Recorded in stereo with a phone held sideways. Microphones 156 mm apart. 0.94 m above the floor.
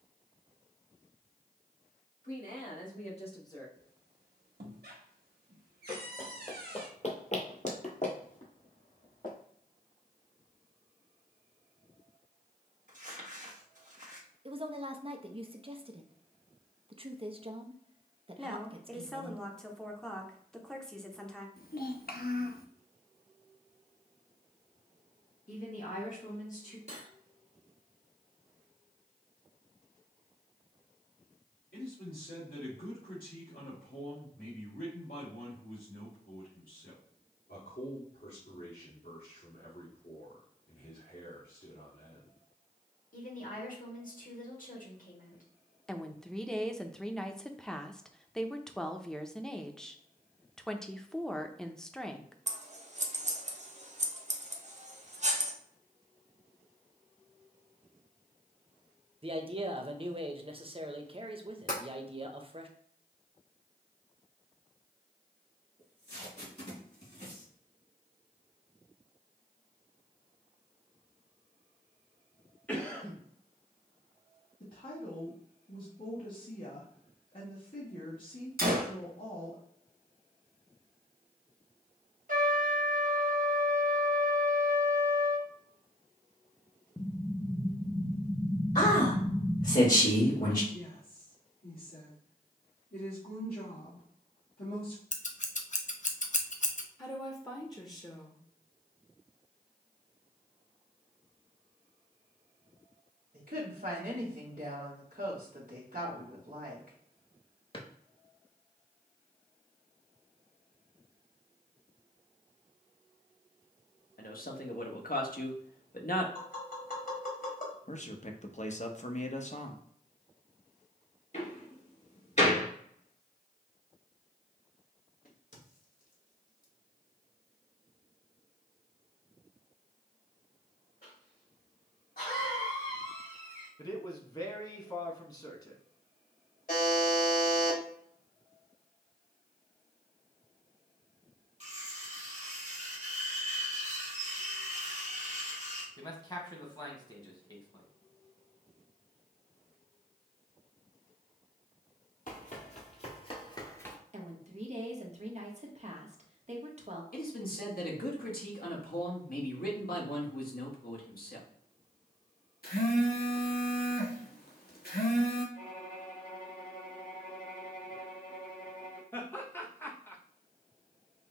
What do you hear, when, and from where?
2.2 s a woman speaking: 65° left (ahead or behind), 2 m; by 3.7 s 10° left (ahead or behind), 1.0 m
3.8 s a squeak: 85° right, 1.2 m
5.9 s running footsteps: 25° left (ahead or behind), 1.2 m; by 9.3 s 65° left (ahead or behind), 2 m
12.9 s crumpling: 55° right (ahead or behind), 1.2 m
14.4 s a woman speaking: 35° right (ahead or behind), 0.6 m
18.4 s a woman speaking: 5° left (ahead or behind), 0.7 m
21.6 s a child speaking: 75° left (ahead or behind), 0.8 m
25.5 s a woman speaking: 55° left (ahead or behind), 1.4 m
26.9 s cutlery clinking: 45° right (ahead or behind), 1.3 m
31.7 s a man speaking: 80° left, 1.8 m
37.5 s a man speaking: 75° left (ahead or behind), 2 m
43.1 s a woman speaking: 65° left (ahead or behind), 1.8 m
45.9 s a woman speaking: 5° left (ahead or behind), 0.5 m
52.5 s scissors: 50° right (ahead or behind), 0.6 m
59.2 s a man speaking: 35° right (ahead or behind), 0.7 m
61.7 s tapping: 70° left (ahead or behind), 2.5 m
65.8 s tape being pulled: 50° left (ahead or behind), 2 m
72.7 s a cough: 10° left (ahead or behind), 1.2 m
74.6 s a woman speaking: 65° left (ahead or behind), 1.9 m
78.6 s a gunshot: 75° right (ahead or behind), 1.0 m
82.3 s a trumpet: 55° right (ahead or behind), 1.3 m
87.0 s an explosion: 10° left (ahead or behind), 0.6 m
88.8 s a man speaking: 60° left (ahead or behind), 1.6 m
90.7 s a woman speaking: 75° left (ahead or behind), 1.6 m
95.1 s scissors: 50° left (ahead or behind), 0.6 m
97.0 s a woman speaking: 25° left (ahead or behind), 0.7 m
103.3 s a woman speaking: 55° right (ahead or behind), 1.3 m
107.7 s a drawer: 35° left (ahead or behind), 0.8 m
114.2 s a man speaking: 65° left (ahead or behind), 0.9 m
116.3 s tapping: 70° left (ahead or behind), 1.5 m
117.9 s a man speaking: 50° left (ahead or behind), 0.7 m
121.3 s a door slam: 50° left (ahead or behind), 2 m
125.2 s a crack: 60° left (ahead or behind), 1.2 m
131.0 s a cough: 65° left (ahead or behind), 2.0 m
133.8 s a man speaking: 25° left (ahead or behind), 1.1 m
136.7 s a buzzer: 60° left (ahead or behind), 1.8 m
141.6 s cutlery clinking: 45° right (ahead or behind), 1.1 m
146.0 s a man speaking: 25° left (ahead or behind), 1.3 m
152.3 s running footsteps: 60° left (ahead or behind), 1.6 m; by 154.0 s 10° left (ahead or behind), 0.9 m
154.1 s a woman speaking: 45° right (ahead or behind), 1.0 m
157.1 s a man speaking: 70° left (ahead or behind), 1.2 m
162.6 s a phone buzzing: 80° left, 1.2 m
165.6 s a violin: 55° left (ahead or behind), 1.2 m
169.1 s laughter: 15° left (ahead or behind), 0.9 m